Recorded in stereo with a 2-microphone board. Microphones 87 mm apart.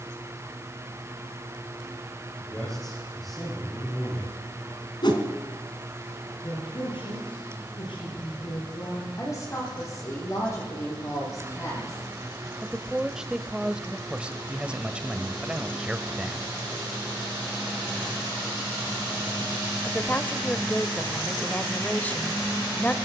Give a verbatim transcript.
Rest simply moving. The approaches, which should be therefore aristocracy, logically involves caste. At the courts, they caused, of course, he hasn't much money, but I don't care for that. A capacity of wisdom honors in admiration, not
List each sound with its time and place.
2.4 s a man speaking: 25° left (ahead or behind), 8.5 m
5.0 s a whoosh: 55° left (ahead or behind), 3 m
6.4 s a man speaking: 65° left (ahead or behind), 8.5 m
9.2 s a woman speaking: 35° left (ahead or behind), 10 m
12.6 s a woman speaking: 10° right (ahead or behind), 0.9 m
14.1 s a man speaking: 10° right (ahead or behind), 1.5 m
19.8 s a woman speaking: 20° left (ahead or behind), 1.0 m